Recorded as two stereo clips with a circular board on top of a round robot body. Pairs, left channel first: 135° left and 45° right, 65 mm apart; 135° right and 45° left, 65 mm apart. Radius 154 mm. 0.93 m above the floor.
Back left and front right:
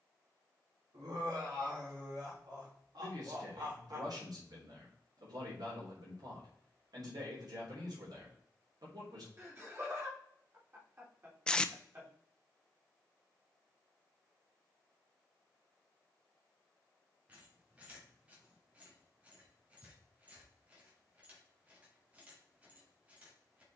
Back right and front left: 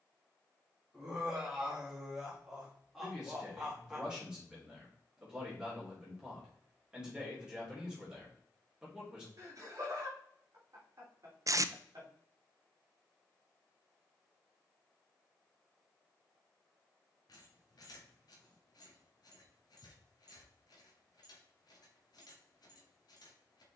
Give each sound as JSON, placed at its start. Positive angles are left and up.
{"t": 0.9, "sound": "laughter", "azimuth_deg": -40, "distance_m": 3.5}
{"t": 3.0, "sound": "a man speaking", "azimuth_deg": -30, "distance_m": 3.5}
{"t": 9.4, "sound": "laughter", "azimuth_deg": 10, "distance_m": 3.0}
{"t": 11.5, "sound": "tape being pulled", "azimuth_deg": 60, "distance_m": 0.6}
{"t": 17.3, "sound": "a squeak", "azimuth_deg": -115, "distance_m": 1.8}